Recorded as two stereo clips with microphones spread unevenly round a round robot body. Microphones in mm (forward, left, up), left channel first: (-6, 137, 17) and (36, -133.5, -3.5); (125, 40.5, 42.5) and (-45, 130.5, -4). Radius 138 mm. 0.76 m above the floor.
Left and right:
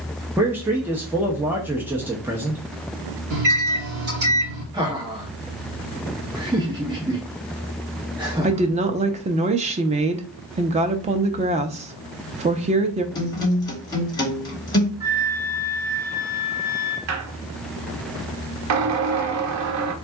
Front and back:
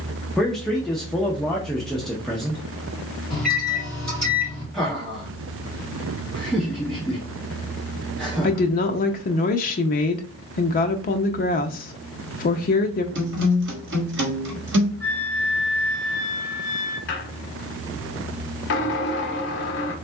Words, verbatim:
Queer Street is full of lodgers just at present. I did not like the noise she made, and got up on the grass, for here there...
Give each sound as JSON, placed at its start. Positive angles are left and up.
{"t": 0.4, "sound": "a man speaking", "azimuth_deg": -145, "distance_m": 0.6}
{"t": 3.3, "sound": "a microwave", "azimuth_deg": -120, "distance_m": 2.5}
{"t": 4.7, "sound": "laughter", "azimuth_deg": -140, "distance_m": 0.9}
{"t": 8.4, "sound": "a woman speaking", "azimuth_deg": -50, "distance_m": 0.5}
{"t": 13.2, "sound": "a guitar", "azimuth_deg": 175, "distance_m": 1.3}
{"t": 15.0, "sound": "a flute", "azimuth_deg": -160, "distance_m": 2.0}
{"t": 17.1, "sound": "a squeak", "azimuth_deg": -75, "distance_m": 0.7}